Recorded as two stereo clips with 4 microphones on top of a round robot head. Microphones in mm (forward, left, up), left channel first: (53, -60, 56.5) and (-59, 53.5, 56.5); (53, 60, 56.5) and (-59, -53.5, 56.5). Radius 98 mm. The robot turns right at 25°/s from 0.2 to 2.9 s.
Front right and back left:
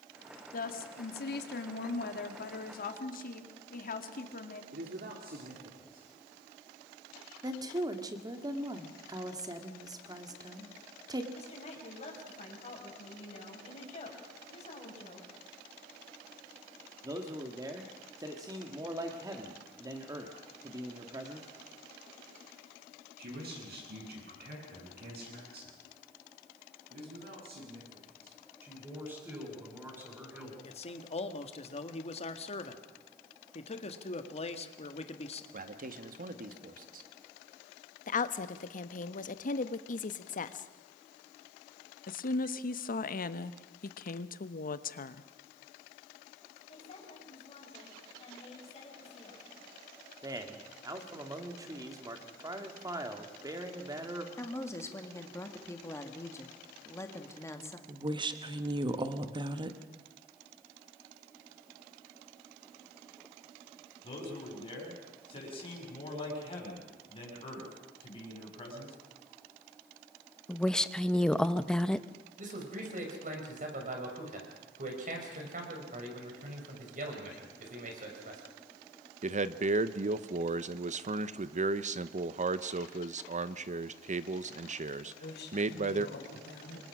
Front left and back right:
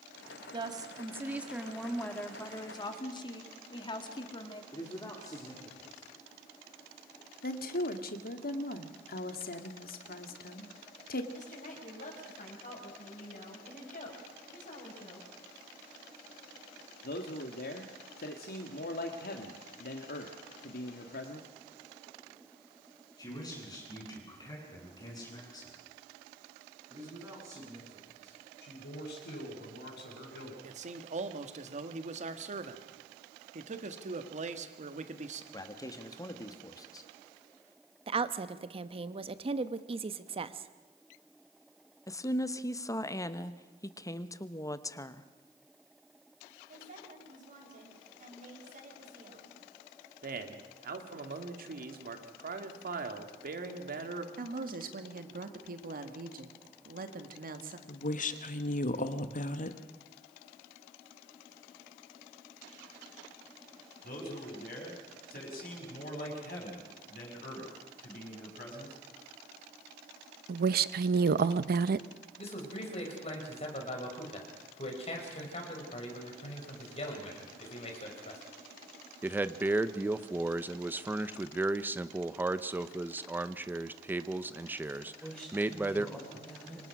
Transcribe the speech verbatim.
Thus, in cities during warm weather, butter is often cheap. A housekeeper may... It is without significance. That two are cheaper than one, Alice said in a surprised tone. Take... Mister Knightley loves to find fault with me, you know, in a joke. It's all a joke. Those who were there said it seemed more like heaven than earth to be in your presence. She wishes you to protect them against your accident. It is without significance. She bore still the marks of her ill. It seemed almost as though he was our servant. He took us to a place where we could be... Gravitation is one of these forces. The outset of the campaign was attended with easy success. As soon as he saw Anna, he came towards her. They said it was wanted, and they said it was here. Then, out from among the trees marched private files bearing the banner of... Now Moses, when he had brought the people out of Egypt, led them to Mount Sinai. I wish I knew all about it. Those who were there said it seemed more like heaven than earth to be in your presence. I wish I knew all about it. This was briefly explained to Zeba by Waputa, who had chanced to encounter the party when returning from his yelling mission, if we may so express it. It had bare deal floors and was furnished with very simple hard sofas, armchairs, tables, and chairs, made by their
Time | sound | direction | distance
0.5 | a woman speaking | 75° right | 2 m
4.7 | a man speaking | 115° left | 3 m
7.4 | a woman speaking | 70° left | 1.8 m
11.3 | a woman speaking | 5° left | 6 m
17.0 | a man speaking | 65° left | 1.6 m
23.2 | a man speaking | 110° left | 8.5 m
26.9 | a man speaking | 155° left | 10 m
28.6 | a man speaking | 60° left | 8 m
30.6 | a man speaking | 95° right | 1.8 m
35.5 | a man speaking | 110° left | 2.0 m
38.1 | a woman speaking | 80° right | 1.0 m
42.1 | a woman speaking | 25° right | 1.0 m
46.7 | a woman speaking | 95° right | 6 m
50.2 | a man speaking | 155° right | 2.5 m
54.4 | a woman speaking | 115° right | 2 m
57.9 | a woman speaking | 75° left | 1.5 m
64.0 | a man speaking | 15° left | 6.5 m
70.5 | a woman speaking | 130° right | 0.8 m
72.4 | a man speaking | 95° left | 6 m
79.2 | a man speaking | 150° left | 1.0 m
85.1 | a woman speaking | 40° right | 4.5 m